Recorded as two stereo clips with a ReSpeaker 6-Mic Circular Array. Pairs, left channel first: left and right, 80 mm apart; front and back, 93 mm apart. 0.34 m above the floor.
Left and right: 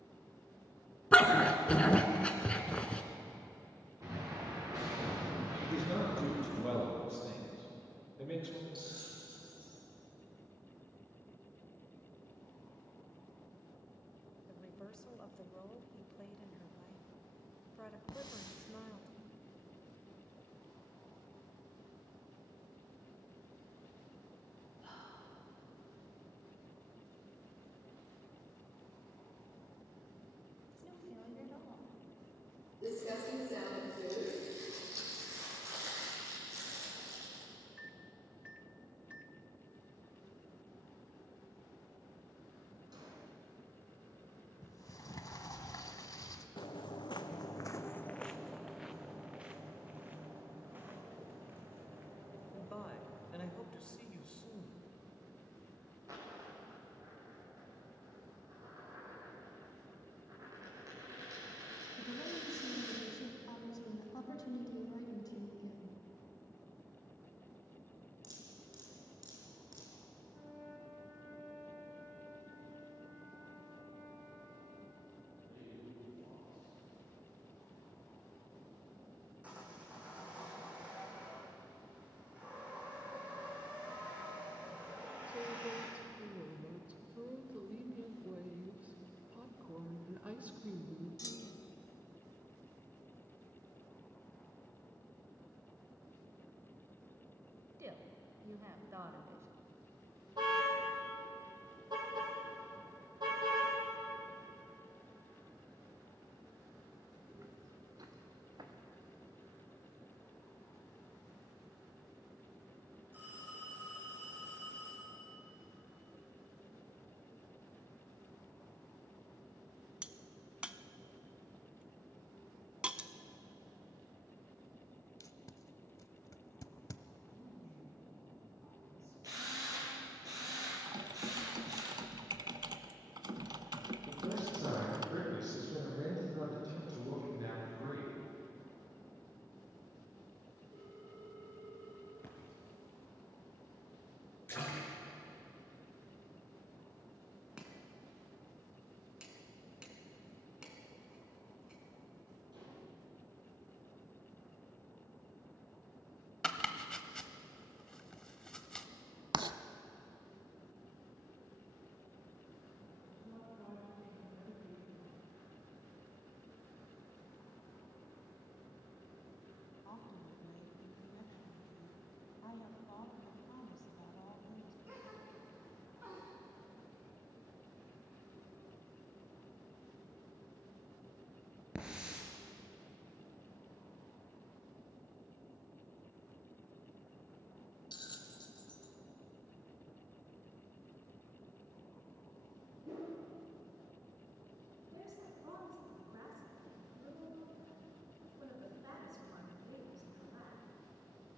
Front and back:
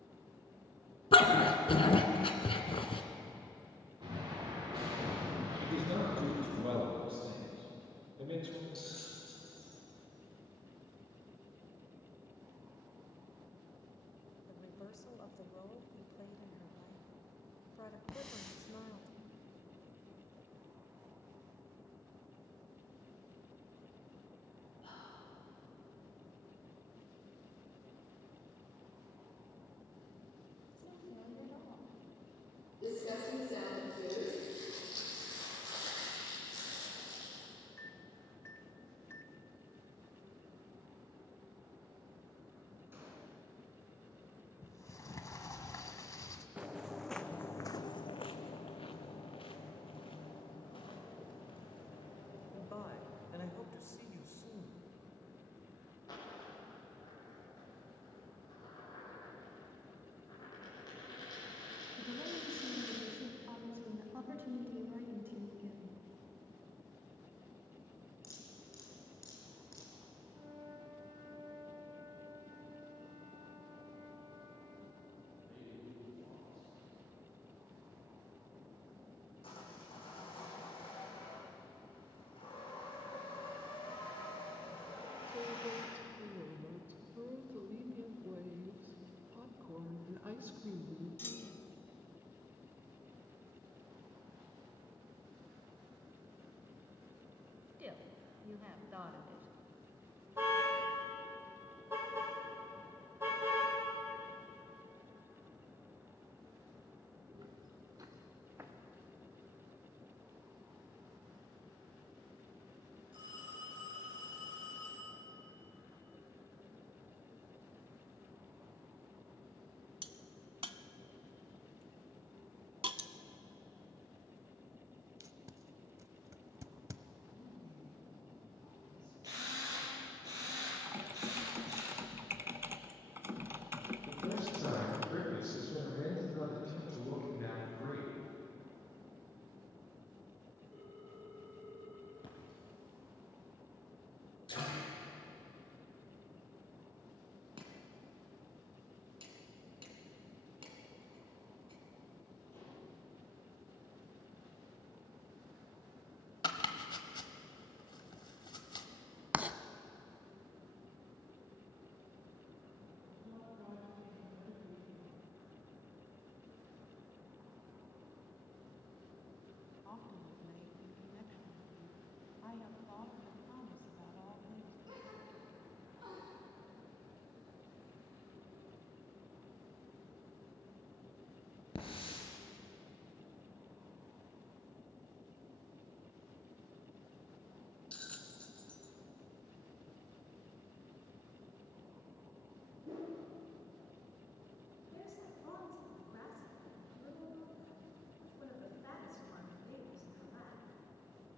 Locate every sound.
1.1 s a dog barking: 15° left, 1.5 m
4.0 s an explosion: 140° right, 8.5 m
5.6 s a man speaking: 155° right, 5 m
8.8 s a bell: 85° right, 7.5 m
14.5 s a woman speaking: 15° left, 1.1 m
18.1 s a hiss: 80° left, 2.5 m
24.8 s whispering: 15° right, 9.5 m
30.7 s a woman speaking: 5° left, 2 m
32.8 s crumpling: 40° right, 9.5 m
37.8 s a microwave: 30° right, 0.7 m
42.9 s a gunshot: 115° right, 3.5 m
44.6 s a sliding door: 50° left, 1.0 m
46.6 s footsteps: 105° left, 1.3 m; by 53.5 s 30° right, 6 m
52.5 s a man speaking: 25° left, 1.6 m
56.1 s a dropped coin: 45° right, 8.5 m
62.0 s a woman speaking: 115° left, 3 m
68.2 s dripping: 55° right, 5 m
70.3 s a flute: 135° right, 7.5 m
75.3 s a man speaking: 75° right, 5 m
79.4 s sawing: 15° right, 5 m
85.3 s a woman speaking: 140° right, 1.2 m
91.2 s a clunk: 60° left, 0.6 m
97.8 s a woman speaking: 120° right, 1.3 m
100.4 s a car horn: 115° right, 5 m
107.3 s footsteps: 145° right, 2 m; by 109.1 s 110° right, 3 m
113.1 s a phone ringing: 155° right, 10 m
120.0 s a crack: 165° right, 0.6 m
125.2 s tape being pulled: 130° left, 0.7 m
127.3 s a man speaking: 40° right, 7 m
129.2 s a drill: 130° right, 7 m
130.8 s typing on a keyboard: 115° right, 0.8 m
134.1 s a man speaking: 60° right, 6.5 m
140.7 s a ringtone: 90° right, 7.5 m
142.2 s a splash: 25° left, 5 m
147.6 s chopping: 170° right, 3 m
152.5 s dishes clattering: 65° right, 6.5 m
156.4 s chopping: 10° left, 1.2 m
159.3 s writing: 105° right, 0.6 m
163.1 s a woman speaking: 155° right, 5 m
169.8 s a woman speaking: 70° left, 2.5 m
174.9 s a gasp: 150° right, 4 m
181.8 s a hiss: 10° right, 3.5 m
187.9 s a bell: 75° left, 1.5 m
192.8 s a whoosh: 130° right, 8.5 m
194.9 s a woman speaking: 55° right, 4.5 m